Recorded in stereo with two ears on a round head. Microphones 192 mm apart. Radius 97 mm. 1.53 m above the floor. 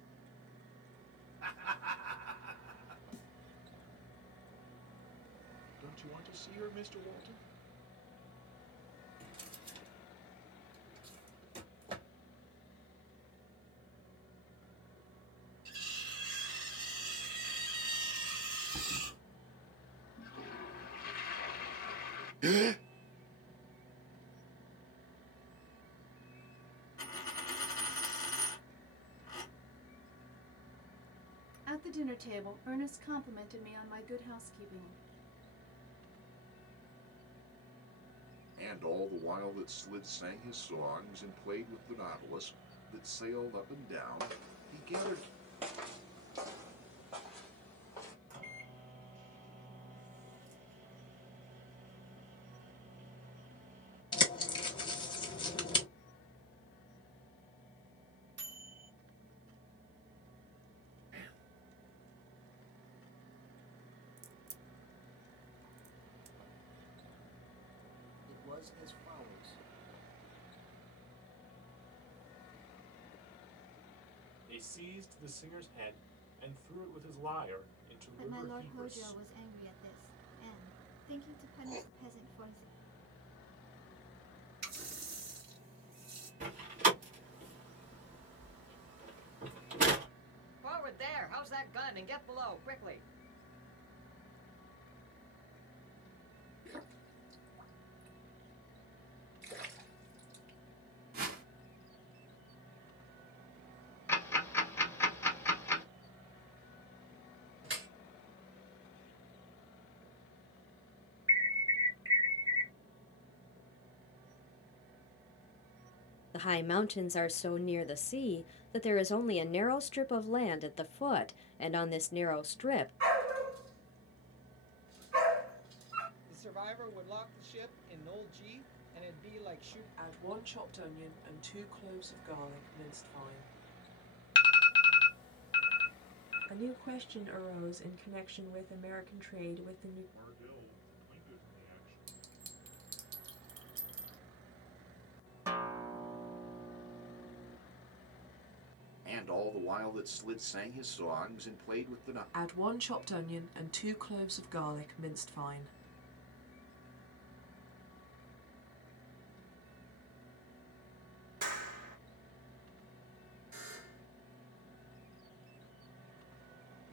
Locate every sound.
1.4 s laughter: 65° right (ahead or behind), 1.2 m
3.1 s a snare drum: 5° left (ahead or behind), 1.7 m
5.8 s a man speaking: 75° right (ahead or behind), 0.9 m
9.2 s a drawer: 25° right (ahead or behind), 1.2 m
15.7 s cutlery clinking: 45° right (ahead or behind), 2.5 m
18.7 s a thud: 10° right (ahead or behind), 1.6 m
20.2 s a toilet flushing: 45° left (ahead or behind), 0.6 m
22.4 s a gasp: 35° right (ahead or behind), 0.5 m
27.0 s a dropped coin: 15° left (ahead or behind), 1.2 m
31.7 s a woman speaking: 45° right (ahead or behind), 2.5 m
38.6 s a man speaking: 50° right (ahead or behind), 1.5 m
44.2 s footsteps: 50° right (ahead or behind), 3 m; by 48.1 s 15° left (ahead or behind), 2 m
48.3 s a microwave: 40° right (ahead or behind), 1.5 m
54.1 s a bird: 25° left (ahead or behind), 1.5 m
58.4 s a microwave: 55° right (ahead or behind), 2.5 m
61.1 s whispering: 55° right (ahead or behind), 0.5 m
64.2 s a crack: 60° right (ahead or behind), 0.9 m
68.3 s a man speaking: 25° right (ahead or behind), 1.7 m
74.5 s a man speaking: 30° right (ahead or behind), 2.5 m
78.2 s a woman speaking: 80° right, 1.9 m
81.7 s writing: 15° right (ahead or behind), 2.5 m
84.6 s a running tap: 45° right (ahead or behind), 1.7 m
86.4 s a door slam: 40° right (ahead or behind), 2 m
90.6 s a woman speaking: 65° right (ahead or behind), 1.1 m
96.7 s a splash: 35° right (ahead or behind), 2.5 m
101.1 s a whoosh: 45° right (ahead or behind), 1.6 m
104.1 s ticking: 10° left (ahead or behind), 1.5 m
107.6 s dripping: 30° right (ahead or behind), 3 m
111.3 s an alarm: 20° right (ahead or behind), 2 m
116.3 s a woman speaking: 30° left (ahead or behind), 0.5 m
123.0 s a dog barking: 65° right (ahead or behind), 2.5 m
126.3 s a woman speaking: 30° right (ahead or behind), 0.6 m
130.0 s a woman speaking: 35° right (ahead or behind), 3 m
134.3 s an alarm: 25° left (ahead or behind), 1.0 m
136.5 s a woman speaking: 65° right (ahead or behind), 0.9 m
140.1 s a man speaking: 75° right (ahead or behind), 2.5 m
142.1 s a clink: 70° right (ahead or behind), 1.2 m
145.5 s a guitar: 10° right (ahead or behind), 1.0 m
149.1 s a man speaking: 60° right (ahead or behind), 1.5 m
152.3 s a woman speaking: 80° right, 1.4 m
161.4 s a clap: 40° right (ahead or behind), 2.5 m
163.5 s a buzzer: 40° right (ahead or behind), 2 m